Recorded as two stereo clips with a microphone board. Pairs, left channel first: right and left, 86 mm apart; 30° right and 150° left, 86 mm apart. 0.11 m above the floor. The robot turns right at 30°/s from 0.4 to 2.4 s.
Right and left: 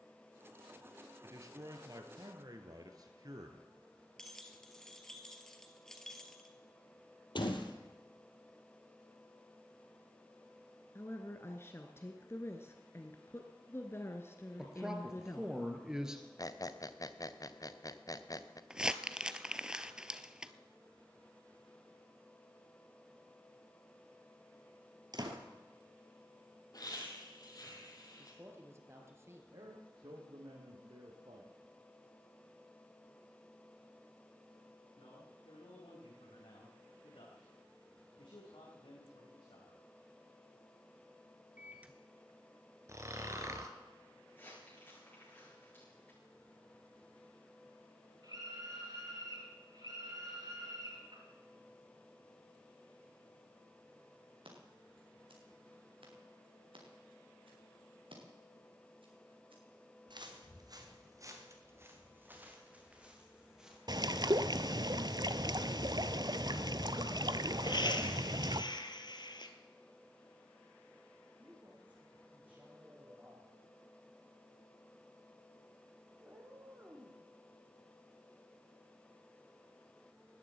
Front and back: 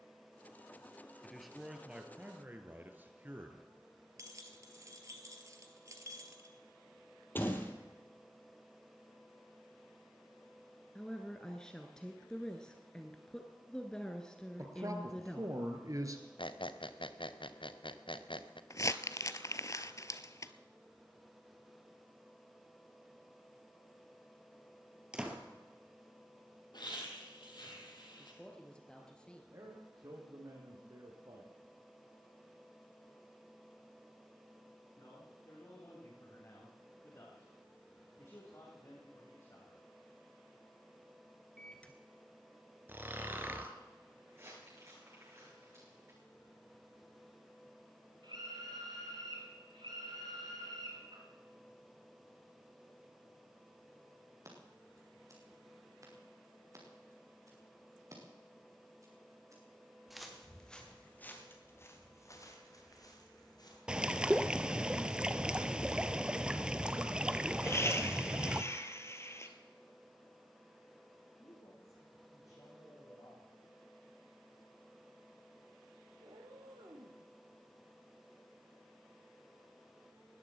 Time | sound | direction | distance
1.2 | a man speaking | 55° left | 1.6 m
4.2 | keys jangling | 170° right | 1.6 m
7.3 | a door slam | 95° right | 1.9 m
10.9 | a woman speaking | 105° right | 1.2 m
14.6 | a man speaking | 170° left | 2 m
16.4 | a squeak | 45° right | 1.0 m
18.7 | crumpling | 10° left | 0.6 m
25.1 | a door slam | 70° left | 1.9 m
26.7 | laughter | 55° right | 4.5 m
28.2 | a woman speaking | 45° left | 2.5 m
29.5 | a man speaking | 115° left | 3.5 m
35.0 | a man speaking | 85° right | 5.5 m
41.6 | a microwave | 30° left | 1.4 m
42.9 | snoring | 105° left | 1.4 m
44.3 | crumpling | 155° right | 9 m
48.2 | a scream | 125° left | 9.5 m
54.5 | scissors | 100° left | 5 m
60.1 | footsteps | 60° left | 3 m
63.9 | a bird | 70° left | 0.6 m
67.6 | laughter | 85° right | 2 m
71.4 | a man speaking | 20° left | 5.5 m
76.2 | a cat meowing | 155° left | 3.5 m